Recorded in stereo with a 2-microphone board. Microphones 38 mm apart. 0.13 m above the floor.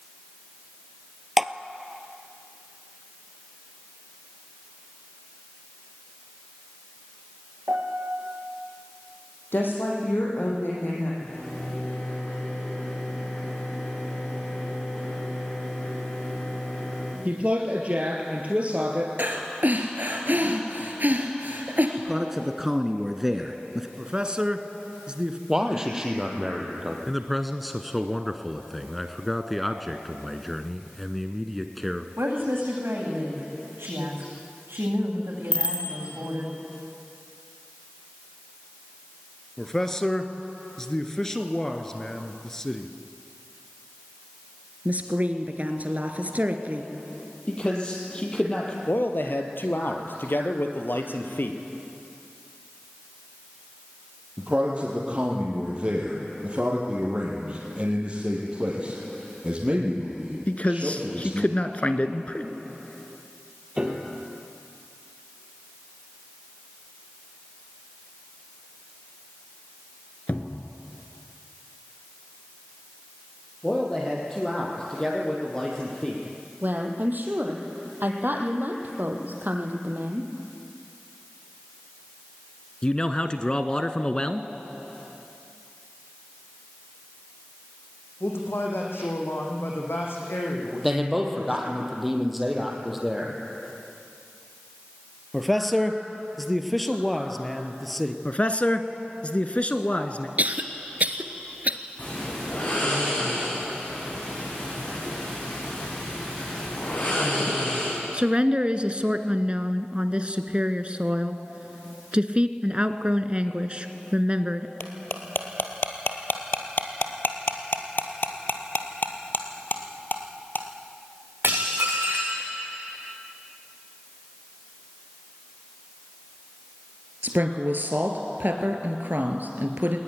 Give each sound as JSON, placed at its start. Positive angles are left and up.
{"t": 1.4, "sound": "dripping", "side_deg": 0, "distance_m": 0.8}
{"t": 7.7, "sound": "a piano", "side_deg": -50, "distance_m": 3.5}
{"t": 9.5, "sound": "a woman speaking", "side_deg": 65, "distance_m": 7.0}
{"t": 11.2, "sound": "a microwave", "side_deg": 35, "distance_m": 9.0}
{"t": 17.2, "sound": "a woman speaking", "side_deg": -35, "distance_m": 2.5}
{"t": 19.2, "sound": "breathing", "side_deg": -50, "distance_m": 2.5}
{"t": 22.0, "sound": "a man speaking", "side_deg": -10, "distance_m": 1.2}
{"t": 24.0, "sound": "a man speaking", "side_deg": -25, "distance_m": 1.7}
{"t": 25.5, "sound": "a man speaking", "side_deg": -15, "distance_m": 3.0}
{"t": 27.1, "sound": "a man speaking", "side_deg": 0, "distance_m": 1.1}
{"t": 32.2, "sound": "a woman speaking", "side_deg": -80, "distance_m": 9.5}
{"t": 35.5, "sound": "a bicycle bell", "side_deg": -30, "distance_m": 3.5}
{"t": 39.6, "sound": "a man speaking", "side_deg": 15, "distance_m": 1.8}
{"t": 44.9, "sound": "a woman speaking", "side_deg": -40, "distance_m": 2.0}
{"t": 47.5, "sound": "a man speaking", "side_deg": 25, "distance_m": 4.5}
{"t": 48.9, "sound": "a man speaking", "side_deg": 65, "distance_m": 2.5}
{"t": 54.4, "sound": "a man speaking", "side_deg": -30, "distance_m": 4.5}
{"t": 60.5, "sound": "a man speaking", "side_deg": 40, "distance_m": 1.4}
{"t": 63.8, "sound": "a piano", "side_deg": -25, "distance_m": 3.5}
{"t": 70.3, "sound": "a cupboard door", "side_deg": 45, "distance_m": 1.7}
{"t": 73.6, "sound": "a man speaking", "side_deg": 20, "distance_m": 3.5}
{"t": 76.6, "sound": "a woman speaking", "side_deg": -55, "distance_m": 3.5}
{"t": 82.8, "sound": "a man speaking", "side_deg": 25, "distance_m": 1.1}
{"t": 88.2, "sound": "a man speaking", "side_deg": 80, "distance_m": 5.5}
{"t": 90.8, "sound": "a man speaking", "side_deg": -5, "distance_m": 3.5}
{"t": 95.3, "sound": "a man speaking", "side_deg": 5, "distance_m": 2.0}
{"t": 98.2, "sound": "a man speaking", "side_deg": 35, "distance_m": 1.4}
{"t": 100.4, "sound": "a cough", "side_deg": -45, "distance_m": 1.8}
{"t": 102.0, "sound": "snoring", "side_deg": 45, "distance_m": 8.5}
{"t": 108.1, "sound": "a woman speaking", "side_deg": -30, "distance_m": 1.3}
{"t": 114.8, "sound": "cutlery clinking", "side_deg": 55, "distance_m": 2.0}
{"t": 121.4, "sound": "dishes clattering", "side_deg": -80, "distance_m": 8.5}
{"t": 127.2, "sound": "a woman speaking", "side_deg": -55, "distance_m": 2.5}